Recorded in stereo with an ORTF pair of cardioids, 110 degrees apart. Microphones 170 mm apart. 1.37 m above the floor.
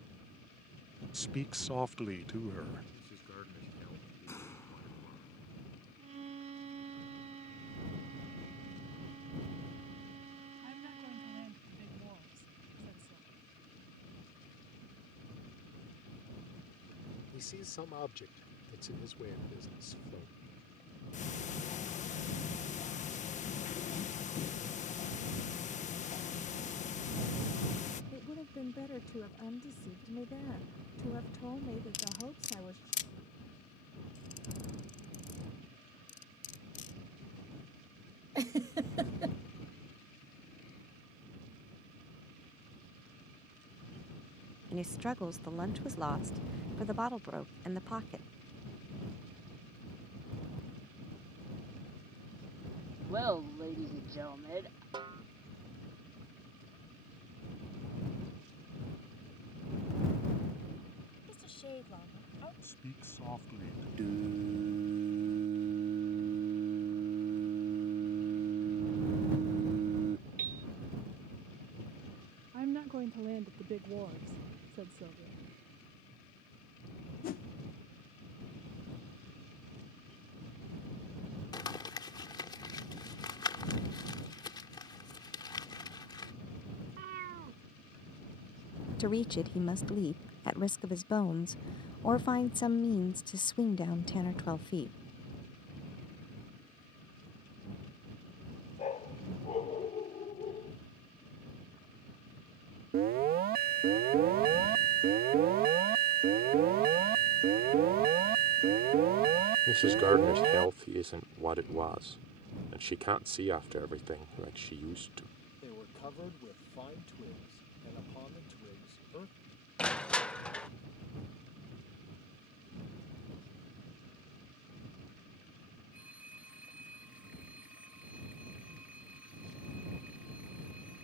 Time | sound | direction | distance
1.1 | a man speaking | straight ahead | ?
2.9 | a man speaking | 65° left | ?
4.3 | a gunshot | 15° left | ?
6.0 | a violin | 40° right | ?
10.6 | a woman speaking | 55° right | ?
17.3 | a man speaking | 65° left | ?
21.1 | ticking | 45° left | ?
28.1 | a woman speaking | 20° left | ?
31.9 | cutlery clinking | 50° left | ?
38.4 | a giggle | 20° right | ?
44.7 | a woman speaking | 5° right | ?
53.1 | laughter | 20° right | ?
54.9 | a snare drum | 30° right | ?
61.3 | a woman speaking | 30° left | ?
62.6 | a man speaking | 15° left | ?
64.0 | singing | 50° right | ?
70.4 | a piano | 55° right | ?
72.5 | a woman speaking | 50° right | ?
77.2 | a whoosh | 60° left | ?
81.5 | crumpling | 25° left | ?
86.8 | a cat meowing | 70° right | ?
89.0 | a woman speaking | 25° left | ?
98.8 | a dog barking | 40° left | ?
102.9 | an alarm | 65° right | ?
109.7 | a man speaking | 35° right | ?
115.6 | a man speaking | 35° left | ?
119.8 | crushing | 5° left | ?
125.9 | a phone ringing | 10° right | ?